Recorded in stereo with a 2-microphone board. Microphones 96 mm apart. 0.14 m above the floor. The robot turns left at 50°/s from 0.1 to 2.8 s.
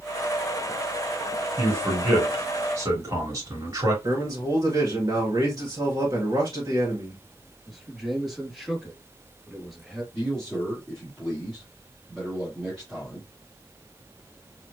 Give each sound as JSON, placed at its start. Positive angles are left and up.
{"t": 1.6, "sound": "a man speaking", "azimuth_deg": -45, "distance_m": 1.9}
{"t": 4.0, "sound": "a man speaking", "side_deg": -40, "distance_m": 1.8}
{"t": 7.7, "sound": "a man speaking", "side_deg": 0, "distance_m": 1.9}
{"t": 10.1, "sound": "a man speaking", "side_deg": 0, "distance_m": 2.5}